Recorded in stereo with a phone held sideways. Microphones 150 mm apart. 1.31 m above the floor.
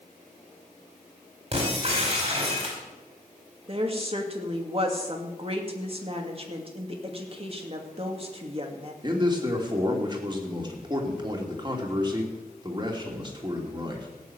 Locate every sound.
1.5 s breaking glass: 45° right (ahead or behind), 4.5 m
3.7 s a woman speaking: 40° right (ahead or behind), 2.5 m
9.0 s a man speaking: 30° right (ahead or behind), 3 m